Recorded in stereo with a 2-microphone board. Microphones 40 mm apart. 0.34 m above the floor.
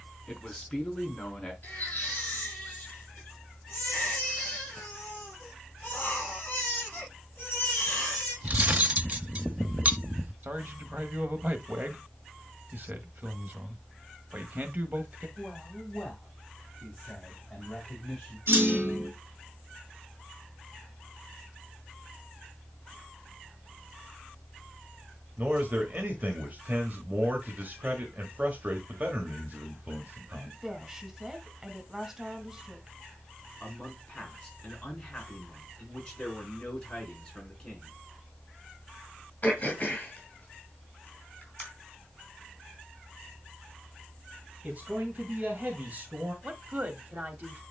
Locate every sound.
0.3 s a man speaking: 10° left (ahead or behind), 3 m
1.6 s a baby crying: 40° left (ahead or behind), 5 m
8.4 s cutlery clinking: 40° right (ahead or behind), 0.7 m
10.4 s a man speaking: 50° right (ahead or behind), 1.4 m
15.4 s a man speaking: 15° left (ahead or behind), 2.5 m
18.5 s a clunk: 65° right (ahead or behind), 2 m
25.4 s a man speaking: 40° right (ahead or behind), 1.6 m
30.6 s a woman speaking: 10° right (ahead or behind), 1.3 m
33.6 s a man speaking: 15° left (ahead or behind), 4 m
39.4 s throat clearing: 35° left (ahead or behind), 3.5 m
44.6 s a man speaking: 40° right (ahead or behind), 2.5 m
46.4 s a woman speaking: 40° right (ahead or behind), 1.5 m